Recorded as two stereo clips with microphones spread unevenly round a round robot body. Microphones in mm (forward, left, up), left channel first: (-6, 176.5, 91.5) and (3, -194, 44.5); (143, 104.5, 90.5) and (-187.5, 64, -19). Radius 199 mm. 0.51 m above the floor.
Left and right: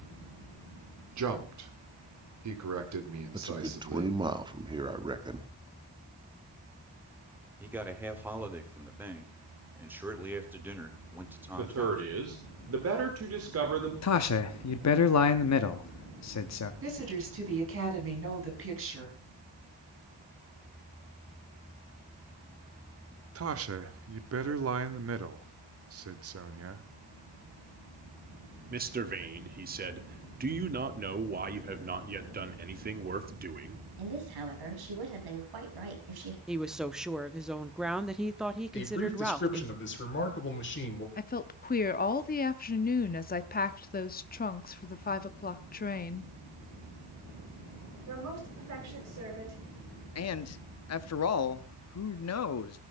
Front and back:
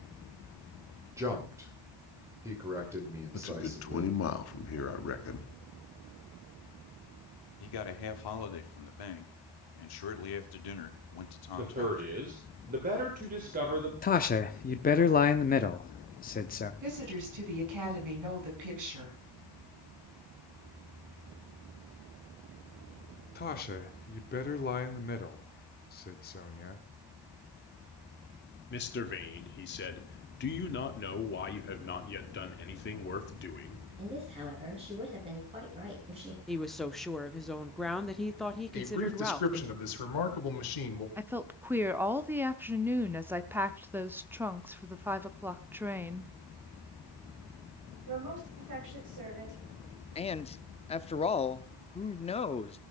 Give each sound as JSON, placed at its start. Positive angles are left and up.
{"t": 1.2, "sound": "a man speaking", "azimuth_deg": -105, "distance_m": 1.9}
{"t": 3.3, "sound": "a man speaking", "azimuth_deg": -40, "distance_m": 1.2}
{"t": 7.6, "sound": "a man speaking", "azimuth_deg": -10, "distance_m": 1.9}
{"t": 11.6, "sound": "a man speaking", "azimuth_deg": -125, "distance_m": 1.9}
{"t": 14.0, "sound": "a man speaking", "azimuth_deg": 85, "distance_m": 0.8}
{"t": 16.8, "sound": "a woman speaking", "azimuth_deg": -145, "distance_m": 5.5}
{"t": 23.4, "sound": "a man speaking", "azimuth_deg": -65, "distance_m": 1.1}
{"t": 28.7, "sound": "a man speaking", "azimuth_deg": -60, "distance_m": 1.5}
{"t": 34.0, "sound": "a woman speaking", "azimuth_deg": -105, "distance_m": 5.0}
{"t": 36.5, "sound": "a woman speaking", "azimuth_deg": -150, "distance_m": 0.8}
{"t": 38.7, "sound": "a man speaking", "azimuth_deg": 30, "distance_m": 2.5}
{"t": 41.2, "sound": "a woman speaking", "azimuth_deg": 150, "distance_m": 0.7}
{"t": 48.1, "sound": "a woman speaking", "azimuth_deg": -135, "distance_m": 9.5}
{"t": 50.1, "sound": "a man speaking", "azimuth_deg": 95, "distance_m": 0.7}